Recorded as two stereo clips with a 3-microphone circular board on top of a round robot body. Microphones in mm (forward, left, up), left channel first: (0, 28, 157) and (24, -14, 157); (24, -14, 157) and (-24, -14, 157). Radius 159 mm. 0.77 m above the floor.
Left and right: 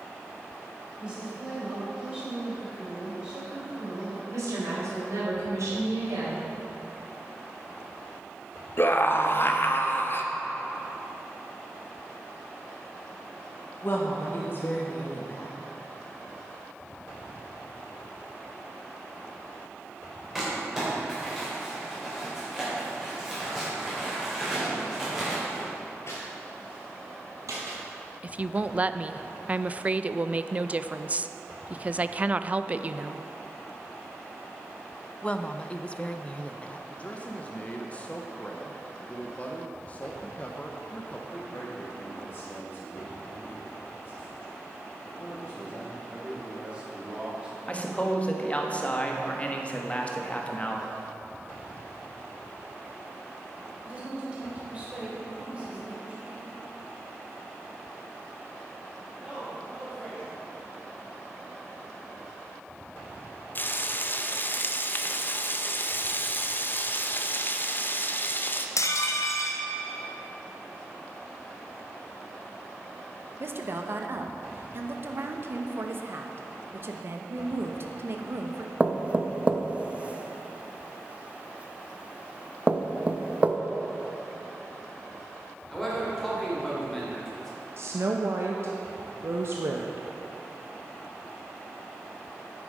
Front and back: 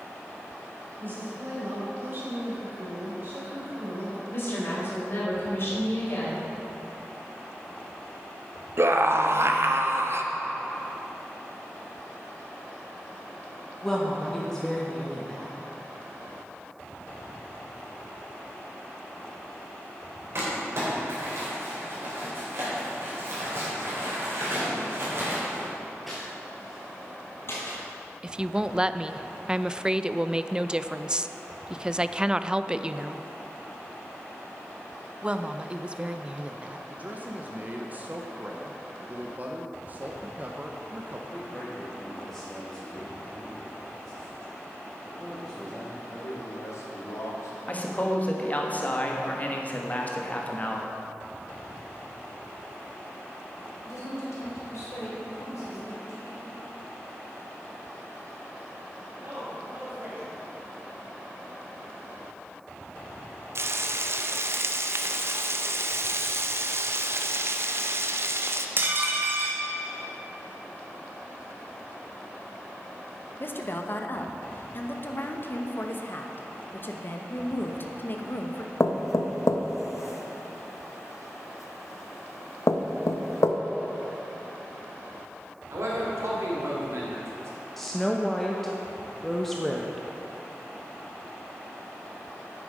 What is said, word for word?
Missus Claymore commissioned me before, she confirmed. Mister Max will never commission me again. Well, Mom, it was very good. If you won't let me, I'm afraid it will make no difference, because I cannot help it, you know. Well, Mama, it was very nearly that. The dressing is made of soaked bread, a little butter, salt and pepper, and a couple of gravy. I suppose at the outside, our innings had lasted half an hour. Mister Bell got up and looked around him for his hat, which had been removed to make room for... However, talking about the men, Snow White, Rose Red.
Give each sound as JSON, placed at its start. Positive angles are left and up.
{"t": 1.0, "sound": "a woman speaking", "azimuth_deg": -135, "distance_m": 3.5}
{"t": 4.3, "sound": "a woman speaking", "azimuth_deg": -40, "distance_m": 4.0}
{"t": 8.8, "sound": "a scream", "azimuth_deg": 155, "distance_m": 1.2}
{"t": 13.8, "sound": "a woman speaking", "azimuth_deg": 75, "distance_m": 1.2}
{"t": 20.4, "sound": "crumpling", "azimuth_deg": -145, "distance_m": 4.0}
{"t": 26.1, "sound": "footsteps", "azimuth_deg": 90, "distance_m": 0.9}
{"t": 28.2, "sound": "a woman speaking", "azimuth_deg": -115, "distance_m": 0.5}
{"t": 35.2, "sound": "a woman speaking", "azimuth_deg": 145, "distance_m": 0.6}
{"t": 36.9, "sound": "a man speaking", "azimuth_deg": 160, "distance_m": 1.0}
{"t": 41.3, "sound": "a man speaking", "azimuth_deg": 85, "distance_m": 2.0}
{"t": 46.1, "sound": "a man speaking", "azimuth_deg": 10, "distance_m": 2.5}
{"t": 47.7, "sound": "a man speaking", "azimuth_deg": 55, "distance_m": 1.4}
{"t": 53.8, "sound": "a woman speaking", "azimuth_deg": 5, "distance_m": 4.0}
{"t": 59.2, "sound": "a man speaking", "azimuth_deg": -130, "distance_m": 2.5}
{"t": 63.5, "sound": "frying", "azimuth_deg": 160, "distance_m": 0.8}
{"t": 68.8, "sound": "dishes clattering", "azimuth_deg": 135, "distance_m": 1.1}
{"t": 73.4, "sound": "a woman speaking", "azimuth_deg": -35, "distance_m": 1.2}
{"t": 78.8, "sound": "knocking", "azimuth_deg": 5, "distance_m": 0.7}
{"t": 85.7, "sound": "a man speaking", "azimuth_deg": -155, "distance_m": 2.5}
{"t": 87.8, "sound": "a woman speaking", "azimuth_deg": -85, "distance_m": 0.9}